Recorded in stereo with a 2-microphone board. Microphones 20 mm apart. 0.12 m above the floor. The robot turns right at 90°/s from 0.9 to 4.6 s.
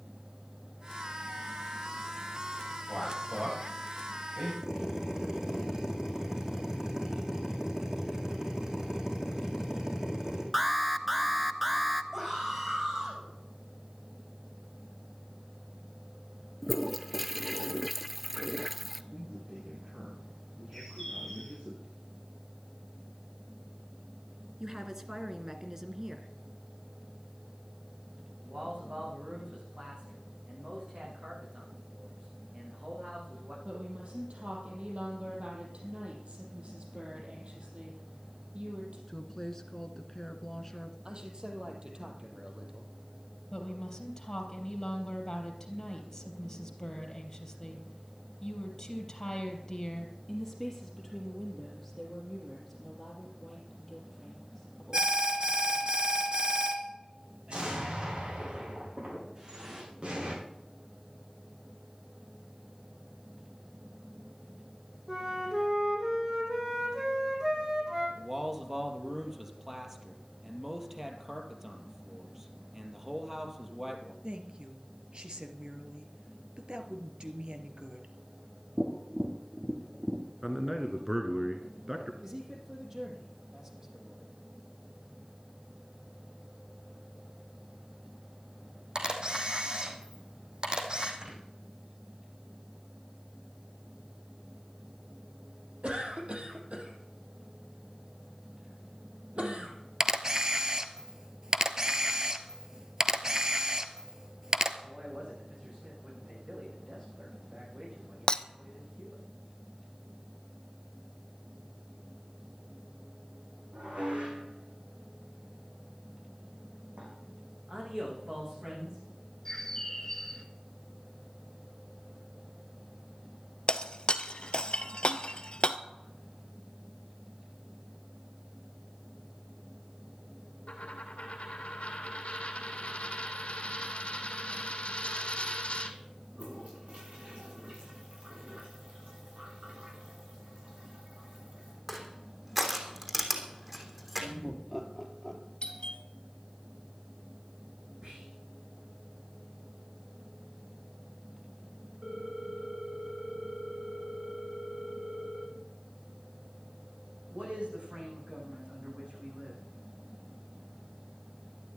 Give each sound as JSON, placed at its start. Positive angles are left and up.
{"t": 2.9, "sound": "a man speaking", "side_deg": 30, "distance_m": 10.0}
{"t": 4.6, "sound": "a drill", "side_deg": -30, "distance_m": 4.5}
{"t": 10.5, "sound": "an alarm", "side_deg": -5, "distance_m": 1.0}
{"t": 12.1, "sound": "a scream", "side_deg": -25, "distance_m": 7.5}
{"t": 16.6, "sound": "a toilet flushing", "side_deg": -5, "distance_m": 0.8}
{"t": 19.1, "sound": "a man speaking", "side_deg": -70, "distance_m": 5.0}
{"t": 20.7, "sound": "a bird", "side_deg": 5, "distance_m": 3.0}
{"t": 24.6, "sound": "a woman speaking", "side_deg": -25, "distance_m": 1.6}
{"t": 28.4, "sound": "a man speaking", "side_deg": -65, "distance_m": 9.0}
{"t": 33.6, "sound": "a woman speaking", "side_deg": -65, "distance_m": 3.5}
{"t": 39.1, "sound": "a woman speaking", "side_deg": 15, "distance_m": 1.3}
{"t": 41.0, "sound": "a man speaking", "side_deg": -40, "distance_m": 3.0}
{"t": 43.5, "sound": "a woman speaking", "side_deg": 20, "distance_m": 3.5}
{"t": 50.3, "sound": "a woman speaking", "side_deg": 0, "distance_m": 3.0}
{"t": 54.9, "sound": "an alarm", "side_deg": -40, "distance_m": 1.8}
{"t": 57.5, "sound": "an explosion", "side_deg": -60, "distance_m": 7.5}
{"t": 59.4, "sound": "dripping", "side_deg": -35, "distance_m": 8.0}
{"t": 65.1, "sound": "a flute", "side_deg": -30, "distance_m": 3.5}
{"t": 68.2, "sound": "a man speaking", "side_deg": -20, "distance_m": 3.0}
{"t": 74.2, "sound": "a woman speaking", "side_deg": -45, "distance_m": 2.0}
{"t": 78.8, "sound": "tapping", "side_deg": -25, "distance_m": 2.5}
{"t": 80.4, "sound": "a man speaking", "side_deg": -15, "distance_m": 1.3}
{"t": 82.2, "sound": "a man speaking", "side_deg": -30, "distance_m": 4.0}
{"t": 89.0, "sound": "a camera shutter", "side_deg": -45, "distance_m": 3.0}
{"t": 91.2, "sound": "snoring", "side_deg": -45, "distance_m": 9.0}
{"t": 95.8, "sound": "a cough", "side_deg": -70, "distance_m": 4.5}
{"t": 100.0, "sound": "a camera shutter", "side_deg": -30, "distance_m": 1.1}
{"t": 104.8, "sound": "a man speaking", "side_deg": -50, "distance_m": 8.0}
{"t": 108.3, "sound": "breaking glass", "side_deg": 40, "distance_m": 0.7}
{"t": 113.7, "sound": "dishes clattering", "side_deg": -80, "distance_m": 4.5}
{"t": 117.7, "sound": "a man speaking", "side_deg": -45, "distance_m": 8.5}
{"t": 119.5, "sound": "a bird", "side_deg": 20, "distance_m": 1.9}
{"t": 123.7, "sound": "breaking glass", "side_deg": 50, "distance_m": 0.8}
{"t": 130.7, "sound": "a dropped coin", "side_deg": 75, "distance_m": 1.7}
{"t": 136.3, "sound": "a toilet flushing", "side_deg": -70, "distance_m": 6.5}
{"t": 141.9, "sound": "crushing", "side_deg": -10, "distance_m": 3.0}
{"t": 144.2, "sound": "laughter", "side_deg": 0, "distance_m": 2.5}
{"t": 145.6, "sound": "a doorbell", "side_deg": 50, "distance_m": 3.0}
{"t": 148.0, "sound": "whispering", "side_deg": -50, "distance_m": 5.0}
{"t": 152.0, "sound": "a ringtone", "side_deg": -85, "distance_m": 6.5}
{"t": 157.3, "sound": "a man speaking", "side_deg": -75, "distance_m": 8.5}